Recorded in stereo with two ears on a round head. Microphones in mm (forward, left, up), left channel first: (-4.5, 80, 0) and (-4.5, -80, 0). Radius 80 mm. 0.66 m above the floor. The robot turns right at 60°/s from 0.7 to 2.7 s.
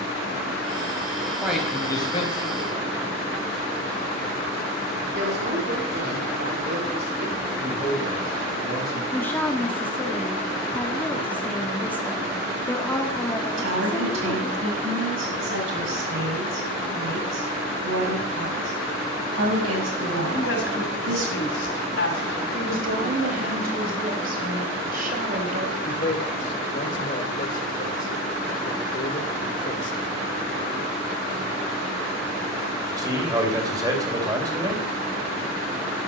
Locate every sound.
1.4 s a man speaking: 10° right, 3 m; by 2.8 s 65° left, 3 m
5.1 s a woman speaking: 60° right (ahead or behind), 2 m
7.6 s a man speaking: 60° right (ahead or behind), 4 m
9.1 s a woman speaking: 10° left (ahead or behind), 1.3 m
13.5 s a woman speaking: 80° right, 5 m
20.3 s a woman speaking: 70° left (ahead or behind), 4 m
22.5 s a woman speaking: 55° right (ahead or behind), 3 m
25.8 s a man speaking: 45° left (ahead or behind), 1.9 m
32.8 s a man speaking: 25° right (ahead or behind), 3 m